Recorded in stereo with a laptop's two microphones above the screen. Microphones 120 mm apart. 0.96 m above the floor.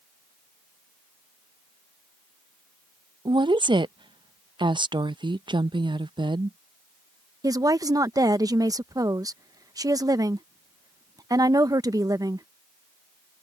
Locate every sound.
3.2 s a woman speaking: 40° right (ahead or behind)
7.4 s a woman speaking: 30° right (ahead or behind)